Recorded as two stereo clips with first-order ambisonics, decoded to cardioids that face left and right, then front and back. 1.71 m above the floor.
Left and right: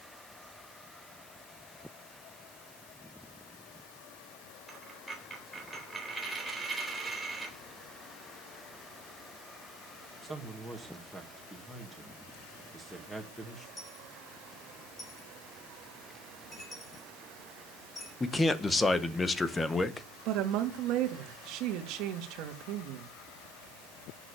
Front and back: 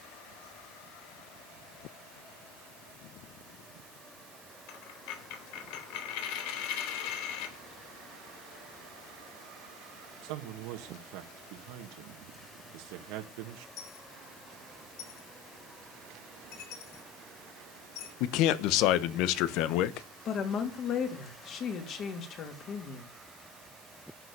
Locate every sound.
4.7 s a dropped coin: 5° right, 3.5 m
10.2 s a man speaking: straight behind, 2 m
13.8 s a dropped coin: 15° left, 3 m
18.2 s a man speaking: 10° left, 1.1 m
20.2 s a woman speaking: 55° right, 3 m